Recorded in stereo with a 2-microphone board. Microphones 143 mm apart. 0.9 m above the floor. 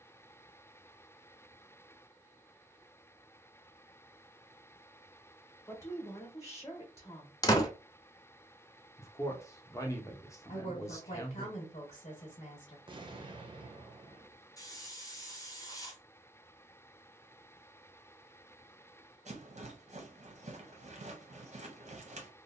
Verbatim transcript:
What do we want of a shirt, Tom? Of course, Bunny by this I time work for was quite camping. common folks, says his master.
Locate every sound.
5.7 s a woman speaking: 20° left (ahead or behind), 0.8 m
7.4 s a door slam: 25° left (ahead or behind), 0.6 m
9.0 s a man speaking: 20° left (ahead or behind), 0.6 m
10.5 s a woman speaking: 55° left (ahead or behind), 1.2 m
12.9 s an explosion: 35° right (ahead or behind), 0.7 m
14.6 s a hiss: 25° left (ahead or behind), 0.7 m
19.2 s a rattle: 55° right (ahead or behind), 0.8 m